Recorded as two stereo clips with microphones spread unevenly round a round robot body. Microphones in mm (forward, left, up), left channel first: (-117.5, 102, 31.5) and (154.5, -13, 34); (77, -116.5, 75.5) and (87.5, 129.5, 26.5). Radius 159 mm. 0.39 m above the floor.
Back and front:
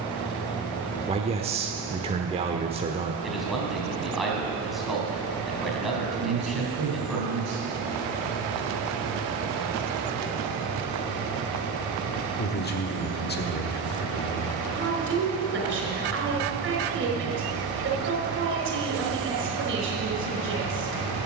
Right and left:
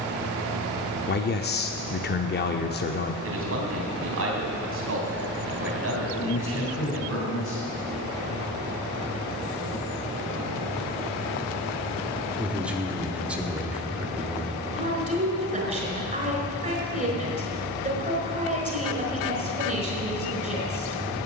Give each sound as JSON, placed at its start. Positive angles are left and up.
{"t": 1.1, "sound": "a man speaking", "azimuth_deg": -70, "distance_m": 0.8}
{"t": 3.2, "sound": "a man speaking", "azimuth_deg": 65, "distance_m": 3.5}
{"t": 6.2, "sound": "a man speaking", "azimuth_deg": -55, "distance_m": 3.0}
{"t": 12.4, "sound": "a man speaking", "azimuth_deg": 150, "distance_m": 1.3}
{"t": 14.7, "sound": "a woman speaking", "azimuth_deg": 30, "distance_m": 5.0}